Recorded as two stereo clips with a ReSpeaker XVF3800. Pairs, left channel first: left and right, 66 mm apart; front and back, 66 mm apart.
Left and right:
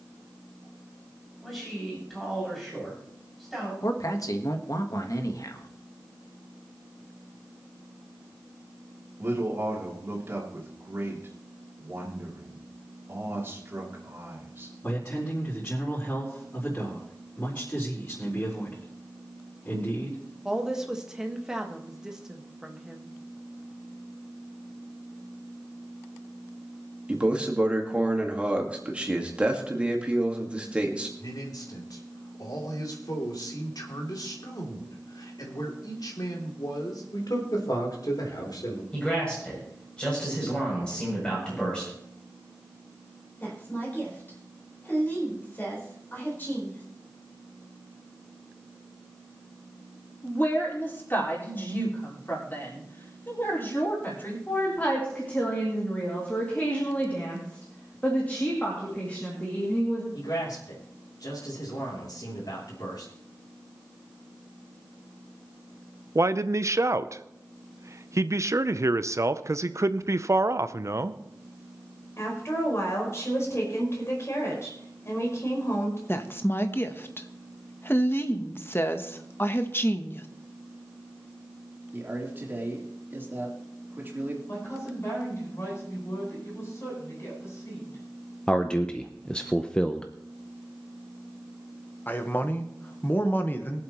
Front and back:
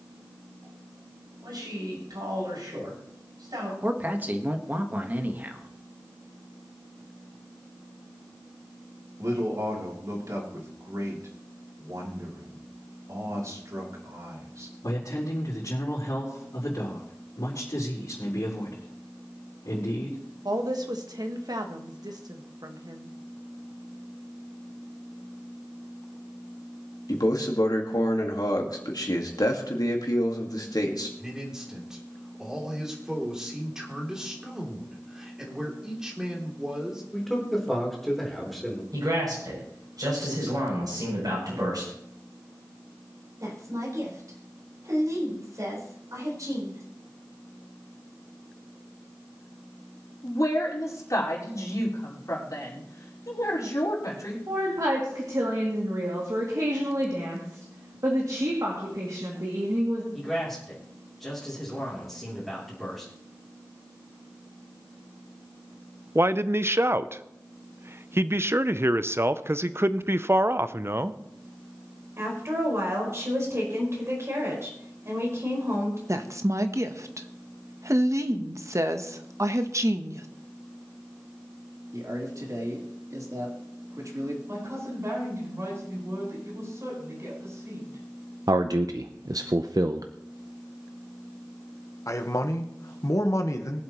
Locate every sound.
1.4 s a man speaking: 175° left, 6.5 m
3.8 s a man speaking: 120° left, 1.3 m
9.2 s a man speaking: 145° right, 3 m
14.8 s a man speaking: 30° left, 4.5 m
20.4 s a woman speaking: 170° right, 1.5 m
27.1 s a man speaking: 20° right, 1.8 m
31.2 s a man speaking: 100° left, 3 m
37.1 s a man speaking: 90° left, 3.5 m
38.9 s a man speaking: 165° left, 7.5 m
43.4 s a woman speaking: 150° left, 4.5 m
50.2 s a woman speaking: 35° left, 4.5 m
54.5 s a woman speaking: 155° left, 2.5 m
60.1 s a man speaking: 90° left, 3 m
66.2 s a man speaking: 130° right, 0.5 m
72.2 s a woman speaking: 135° left, 4.5 m
76.1 s a woman speaking: 145° left, 1.0 m
81.9 s a man speaking: 150° right, 3.5 m
84.5 s a woman speaking: 135° left, 9 m
88.5 s a man speaking: 165° left, 0.5 m
92.1 s a man speaking: 30° left, 1.2 m